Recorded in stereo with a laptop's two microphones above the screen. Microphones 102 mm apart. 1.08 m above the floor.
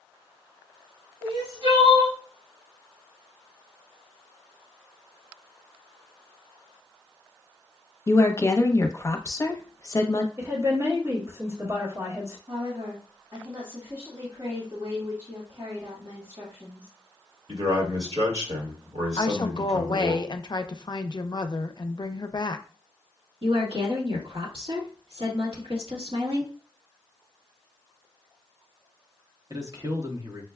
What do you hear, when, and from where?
1.2 s crying: 80° right, 2.5 m
8.1 s a woman speaking: 30° left (ahead or behind), 0.8 m
10.4 s a woman speaking: 40° right (ahead or behind), 1.7 m
12.5 s a woman speaking: 70° right (ahead or behind), 2 m
17.5 s a man speaking: 75° right (ahead or behind), 2.0 m
19.2 s a woman speaking: 45° left (ahead or behind), 0.5 m
23.4 s a woman speaking: 65° right (ahead or behind), 1.6 m
29.5 s a man speaking: 35° right (ahead or behind), 1.2 m